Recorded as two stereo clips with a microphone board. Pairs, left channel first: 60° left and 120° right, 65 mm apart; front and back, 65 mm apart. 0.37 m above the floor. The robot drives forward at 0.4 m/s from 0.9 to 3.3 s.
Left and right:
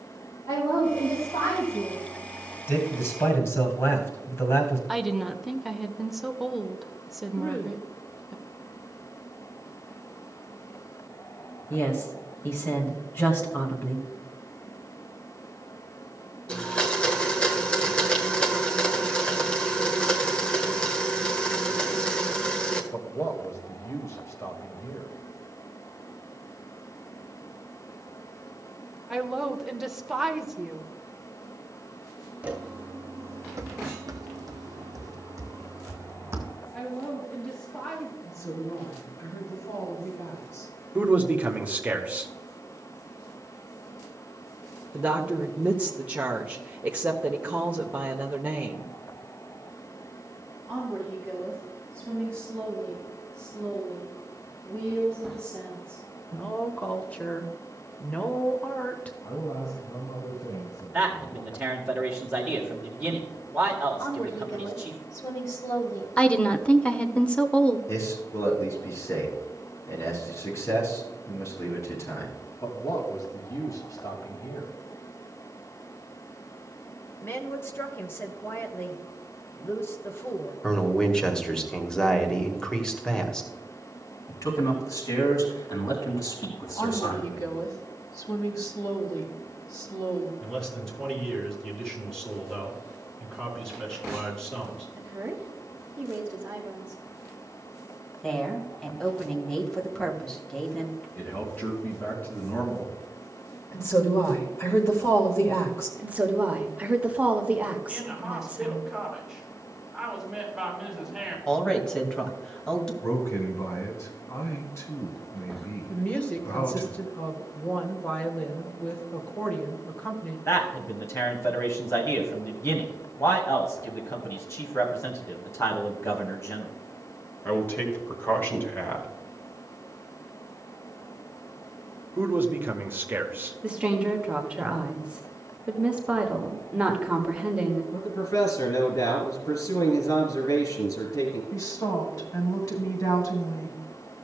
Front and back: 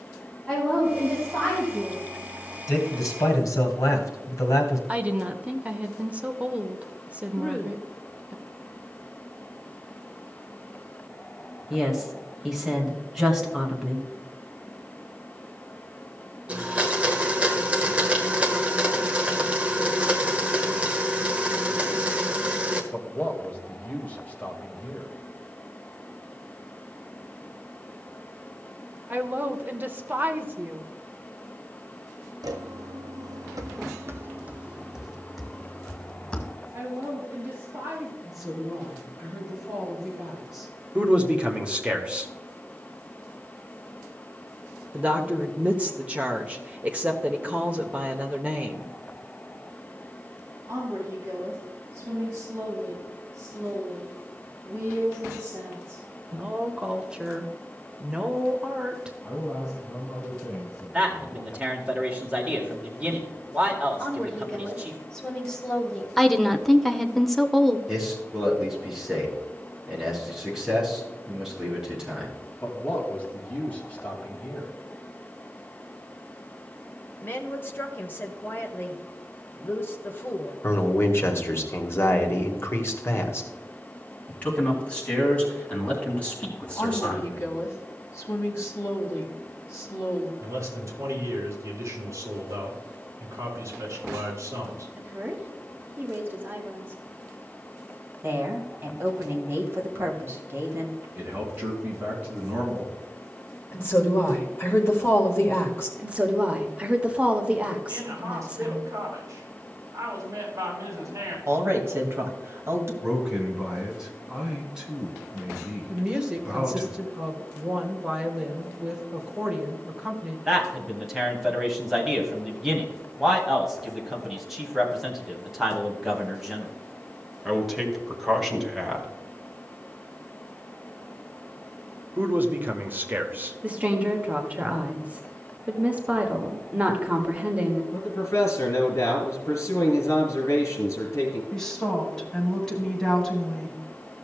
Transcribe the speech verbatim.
Dick, despite himself, laughed, but the laugh was... I did not think I had been so old, said Margaret. Yes, he said, just audibly. But what was the use of stopping here? I loathe and despise you. I loathe and despise you. So do I. I heard the fall of the guys. Food was becoming scarce. The doctor admits the charge, except that he calls it by another name. Onward he goeth, swimming slowly, slowly, wheels and descends. No culture, no art. I will ask no other things. That had been the Terran Federation's idea from the beginning. Why else Onward give the company's goeth, chief? Swimming slowly. I did not think I had been so old. This will at least be safe. And as to success, we must leave it to time. But what was the use of stopping here? The man who had struck him said quietly, "Loose the fool." Colonel Winchester's anxiety increased fast. He took him up the stairs and left him to speak with Sir Simon. Onward he goeth, swimming slowly, slowly. In less than twenty years, the edition was sold out, and copies fetched large sums. Occurred? He raised his eyebrows. There, an opening made for the purpose gave him... It helped jerk me back to the normal. And so do I. I heard the fall of the axe. And so do I. I heard the fall of the axe. In the hospital cottage. I was met by Missus Harris. All right, said Trot. I'll do... Broken by it. I, too, may be. The music consisted of one violin with accordion accompanied... That had been the Terran Federation's idea from the beginning. Why else give the company's chief representative the title of Governor General? I will take the precaution to add. Food was becoming scarce. The stranger dropped her eyes. But Miss Vital, not comprehending... Well, the professor, no doubt, was pursuing his observations or taking... He stopped and looked at me doubtingly.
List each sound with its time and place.
0.5 s a woman speaking: 80° left, 3 m; by 2.0 s 90° left, 2.5 m
2.7 s a man speaking: 15° left, 2.5 m; by 4.8 s 20° left, 2 m
4.9 s a woman speaking: 155° left, 0.8 m
7.3 s a woman speaking: 70° left, 1.4 m
11.7 s a woman speaking: 100° left, 2.5 m
16.5 s a blender: 125° left, 1.2 m
22.9 s a man speaking: 55° left, 1.6 m
29.1 s a woman speaking: 160° left, 0.9 m
32.4 s footsteps: 170° left, 1.1 m; by 36.6 s 75° right, 1.7 m
36.7 s a woman speaking: 135° left, 2.5 m
38.2 s a woman speaking: 100° left, 4.5 m
41.0 s a man speaking: 135° right, 1.2 m
44.9 s a woman speaking: 145° right, 0.9 m
50.7 s a woman speaking: 130° left, 4 m
56.3 s a woman speaking: 115° left, 1.0 m
59.2 s a man speaking: 100° left, 2.5 m
60.9 s a man speaking: 150° right, 1.5 m
64.0 s a woman speaking: 80° left, 2.5 m
66.2 s a woman speaking: 85° left, 0.8 m
67.9 s a man speaking: 100° left, 5 m
72.6 s a man speaking: 65° left, 3 m
77.2 s a woman speaking: 40° left, 1.2 m
80.6 s a man speaking: 15° right, 1.5 m
84.3 s a man speaking: 70° left, 3.5 m
86.8 s a woman speaking: 45° left, 1.9 m
90.4 s a man speaking: 140° left, 4 m
95.0 s a woman speaking: 150° right, 1.3 m
98.2 s a woman speaking: 140° left, 2 m
101.2 s a man speaking: 120° left, 4.5 m
103.7 s a woman speaking: 35° left, 1.9 m
106.0 s a woman speaking: 145° right, 1.2 m
107.9 s a woman speaking: 160° left, 2.5 m
111.5 s a woman speaking: 135° left, 1.9 m
113.0 s a man speaking: 105° left, 3 m
115.9 s a woman speaking: 110° left, 1.6 m
120.5 s a man speaking: 95° left, 2.5 m
127.5 s a man speaking: 95° left, 1.9 m
132.2 s a man speaking: 145° right, 1.0 m
133.6 s a woman speaking: 160° right, 1.3 m
137.9 s a man speaking: 40° left, 4 m
141.5 s a woman speaking: 80° left, 3 m